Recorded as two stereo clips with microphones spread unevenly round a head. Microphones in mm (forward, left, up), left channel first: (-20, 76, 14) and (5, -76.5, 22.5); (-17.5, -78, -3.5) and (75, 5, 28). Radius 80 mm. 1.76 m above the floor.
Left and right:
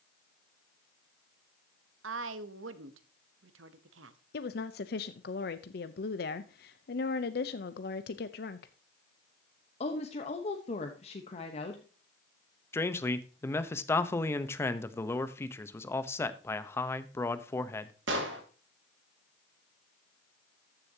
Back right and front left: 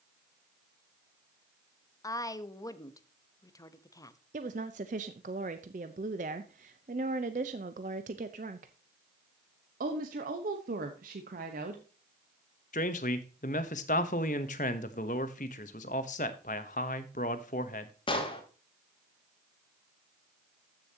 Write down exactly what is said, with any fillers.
I wouldn't, retorted the cat. It was not sufficient glory to be a blue there, nor an additional glory to get drunk. "Oh, Mister Oglethorpe!" she cried out. Strangely, the Mephistophelian trend of the lower features was offset by a high, broad forehead.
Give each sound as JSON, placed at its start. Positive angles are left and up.
{"t": 2.0, "sound": "a woman speaking", "azimuth_deg": -75, "distance_m": 1.0}
{"t": 4.3, "sound": "a woman speaking", "azimuth_deg": 70, "distance_m": 0.7}
{"t": 9.8, "sound": "a woman speaking", "azimuth_deg": 45, "distance_m": 1.1}
{"t": 12.7, "sound": "a man speaking", "azimuth_deg": 175, "distance_m": 0.9}
{"t": 18.1, "sound": "an explosion", "azimuth_deg": -85, "distance_m": 3.0}